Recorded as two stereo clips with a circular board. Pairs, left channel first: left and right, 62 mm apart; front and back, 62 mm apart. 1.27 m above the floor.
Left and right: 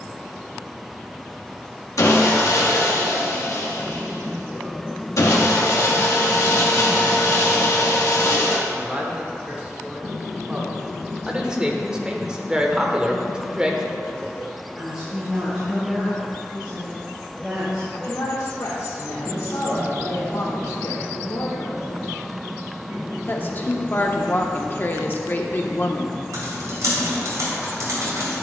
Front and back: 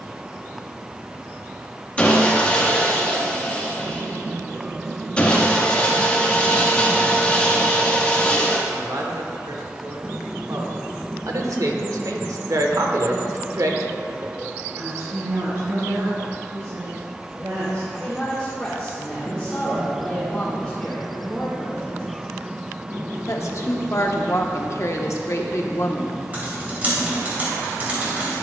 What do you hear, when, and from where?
2.0 s sawing: 70° left, 1.2 m
8.7 s a man speaking: 165° right, 1.6 m
11.3 s a woman speaking: 165° right, 1.0 m
14.8 s a woman speaking: 165° right, 2.5 m
17.9 s a man speaking: 80° left, 1.5 m
23.3 s a woman speaking: 35° left, 1.0 m
26.3 s typing on a keyboard: 115° right, 3 m